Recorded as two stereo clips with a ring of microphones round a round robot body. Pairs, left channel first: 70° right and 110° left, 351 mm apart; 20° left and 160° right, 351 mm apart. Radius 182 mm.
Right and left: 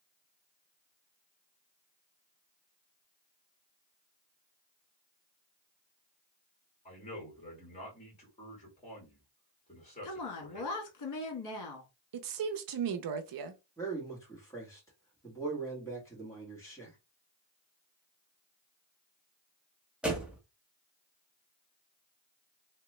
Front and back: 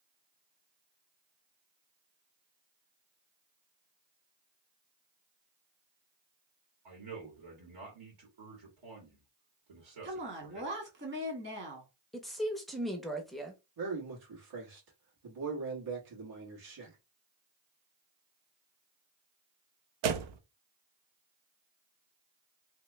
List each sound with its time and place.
6.8 s a man speaking: 145° right, 1.8 m
10.0 s a woman speaking: 100° right, 1.2 m
12.1 s a woman speaking: 110° left, 0.6 m
13.8 s a man speaking: 150° right, 1.6 m
20.0 s a door slam: 160° right, 0.6 m